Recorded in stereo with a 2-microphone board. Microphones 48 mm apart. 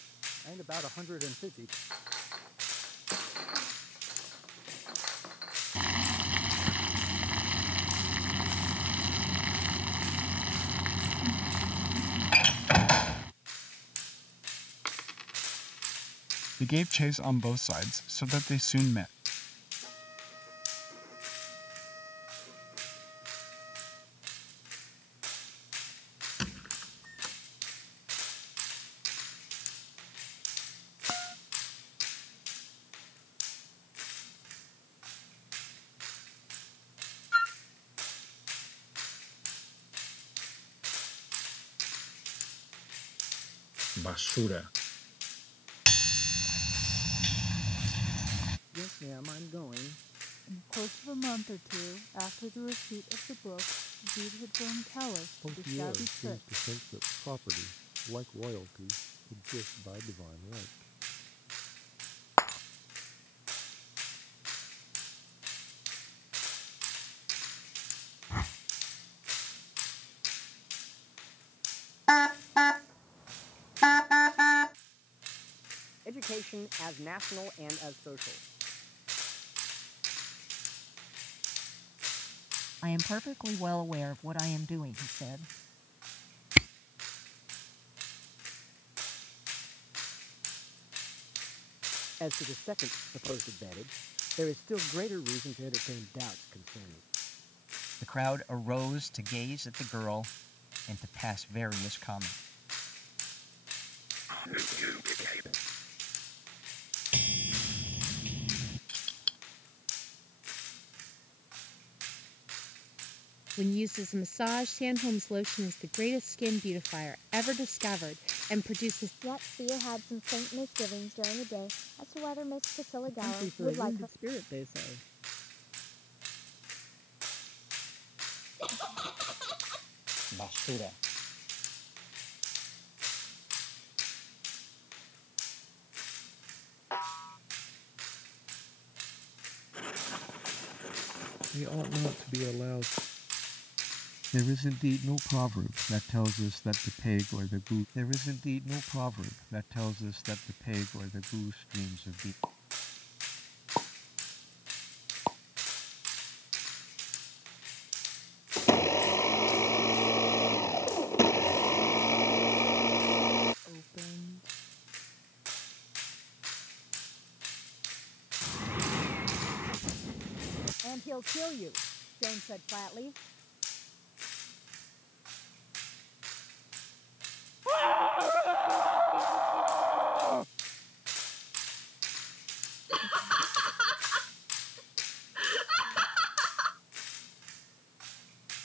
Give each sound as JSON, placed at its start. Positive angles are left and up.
{"t": 0.4, "sound": "a man speaking", "side_deg": -50}
{"t": 1.9, "sound": "a clink", "side_deg": -30}
{"t": 5.8, "sound": "boiling", "side_deg": -35}
{"t": 12.3, "sound": "a door slam", "side_deg": 25}
{"t": 14.8, "sound": "a dropped coin", "side_deg": 15}
{"t": 16.6, "sound": "a man speaking", "side_deg": 10}
{"t": 19.8, "sound": "a violin", "side_deg": -85}
{"t": 26.4, "sound": "a squeak", "side_deg": 5}
{"t": 31.1, "sound": "a guitar", "side_deg": -80}
{"t": 37.3, "sound": "a flute", "side_deg": 10}
{"t": 44.0, "sound": "a man speaking", "side_deg": 5}
{"t": 45.9, "sound": "a chime", "side_deg": 15}
{"t": 48.7, "sound": "a man speaking", "side_deg": -15}
{"t": 50.5, "sound": "a woman speaking", "side_deg": 70}
{"t": 55.4, "sound": "a man speaking", "side_deg": -40}
{"t": 62.4, "sound": "breaking glass", "side_deg": 80}
{"t": 68.3, "sound": "a whoosh", "side_deg": 55}
{"t": 72.1, "sound": "a car horn", "side_deg": 15}
{"t": 76.0, "sound": "a man speaking", "side_deg": -10}
{"t": 82.8, "sound": "a woman speaking", "side_deg": -30}
{"t": 86.6, "sound": "a camera shutter", "side_deg": -30}
{"t": 92.2, "sound": "a man speaking", "side_deg": -35}
{"t": 98.0, "sound": "a man speaking", "side_deg": 0}
{"t": 104.3, "sound": "whispering", "side_deg": -70}
{"t": 107.1, "sound": "a chime", "side_deg": -35}
{"t": 108.9, "sound": "keys jangling", "side_deg": 30}
{"t": 113.6, "sound": "a woman speaking", "side_deg": -15}
{"t": 119.2, "sound": "a woman speaking", "side_deg": 80}
{"t": 123.1, "sound": "a man speaking", "side_deg": -50}
{"t": 128.6, "sound": "laughter", "side_deg": 5}
{"t": 130.3, "sound": "a man speaking", "side_deg": 25}
{"t": 136.9, "sound": "a snare drum", "side_deg": 60}
{"t": 139.7, "sound": "writing", "side_deg": 20}
{"t": 141.5, "sound": "a man speaking", "side_deg": -30}
{"t": 143.0, "sound": "a pop", "side_deg": -5}
{"t": 144.3, "sound": "a man speaking", "side_deg": -15}
{"t": 147.9, "sound": "a man speaking", "side_deg": -25}
{"t": 152.4, "sound": "a pop", "side_deg": -30}
{"t": 158.6, "sound": "a blender", "side_deg": 80}
{"t": 163.6, "sound": "a woman speaking", "side_deg": 80}
{"t": 168.4, "sound": "breathing", "side_deg": -45}
{"t": 170.8, "sound": "a woman speaking", "side_deg": 65}
{"t": 177.7, "sound": "a scream", "side_deg": -30}
{"t": 182.9, "sound": "laughter", "side_deg": -25}